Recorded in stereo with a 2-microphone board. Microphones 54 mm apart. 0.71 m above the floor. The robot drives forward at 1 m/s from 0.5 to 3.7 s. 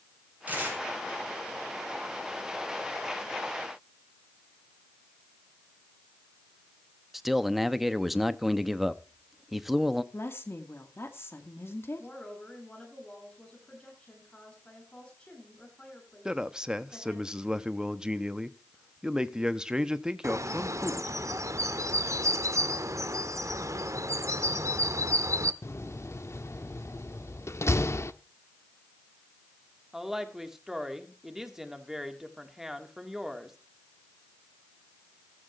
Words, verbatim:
Still, the navigator was not going to give up. He flew along. Bless me, Will. That's sudden, isn't it? Moreover, in one of the walls was a projection caused by a false chimney or fireplace. Shut up, Seth, said Missus Leffingwell genially. You'll make the young stranger think you're plumb foolish. A likely story. It is in a very different hand from yours.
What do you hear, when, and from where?
0.5 s tearing paper: 35° right (ahead or behind), 5.5 m
7.1 s a man speaking: 5° right (ahead or behind), 0.7 m
10.1 s a woman speaking: 50° left (ahead or behind), 1.7 m
12.0 s a woman speaking: 20° left (ahead or behind), 8.5 m
16.2 s a man speaking: 15° right (ahead or behind), 0.8 m
20.2 s a bird: 80° right, 0.7 m
25.6 s a door slam: 60° left (ahead or behind), 0.8 m
29.9 s a woman speaking: 5° right (ahead or behind), 1.8 m